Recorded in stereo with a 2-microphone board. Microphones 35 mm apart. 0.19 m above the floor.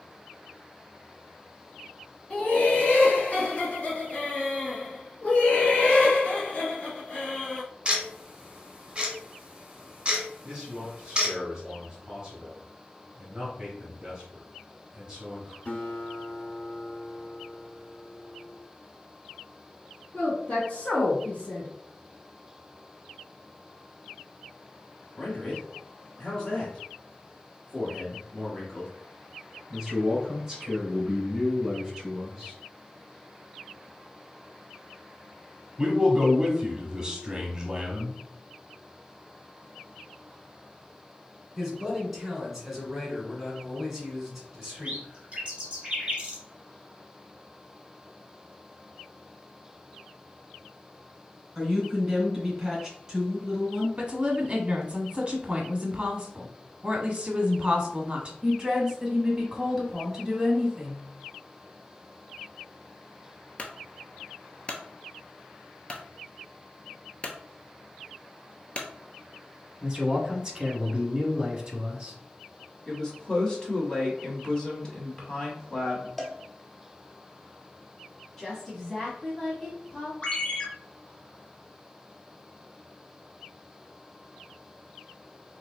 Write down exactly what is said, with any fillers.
This you want to spare as long as possible and not make them desperate, and so well, that's so, he said. Rendred, how's that? Forehead more wrinkled. Mister Walcott's care will be new life to us. We will go with you to this strange land. His budding talents as a writer were not always used discreetly. Are you condemned to be patched too, little one? But to live in ignorance on such a point was impossible. Or at least it was impossible not to. He dreads that he may be called upon to do anything. Mister Walcott's care will be new life to us. It was close to a lake embosomed in pine clad. Just exactly like it, Pop?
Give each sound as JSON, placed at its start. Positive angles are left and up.
{"t": 2.3, "sound": "laughter", "side_deg": 35, "distance_m": 1.8}
{"t": 7.8, "sound": "ticking", "side_deg": -25, "distance_m": 1.3}
{"t": 10.4, "sound": "a man speaking", "side_deg": -10, "distance_m": 1.7}
{"t": 15.7, "sound": "a guitar", "side_deg": 40, "distance_m": 1.0}
{"t": 20.1, "sound": "a woman speaking", "side_deg": 35, "distance_m": 1.7}
{"t": 25.1, "sound": "a man speaking", "side_deg": 20, "distance_m": 1.4}
{"t": 29.7, "sound": "a man speaking", "side_deg": -10, "distance_m": 2.0}
{"t": 35.8, "sound": "a man speaking", "side_deg": -15, "distance_m": 1.3}
{"t": 41.6, "sound": "a man speaking", "side_deg": -5, "distance_m": 1.8}
{"t": 44.6, "sound": "a bird", "side_deg": -25, "distance_m": 1.8}
{"t": 51.5, "sound": "a woman speaking", "side_deg": -10, "distance_m": 2.0}
{"t": 54.0, "sound": "a woman speaking", "side_deg": -25, "distance_m": 1.1}
{"t": 58.4, "sound": "a woman speaking", "side_deg": -10, "distance_m": 1.3}
{"t": 63.6, "sound": "a clunk", "side_deg": 35, "distance_m": 0.6}
{"t": 69.8, "sound": "a man speaking", "side_deg": -25, "distance_m": 1.1}
{"t": 72.9, "sound": "a woman speaking", "side_deg": 20, "distance_m": 1.1}
{"t": 76.2, "sound": "a cowbell", "side_deg": 5, "distance_m": 0.8}
{"t": 78.4, "sound": "a woman speaking", "side_deg": 10, "distance_m": 1.0}
{"t": 80.2, "sound": "a ringtone", "side_deg": 25, "distance_m": 1.2}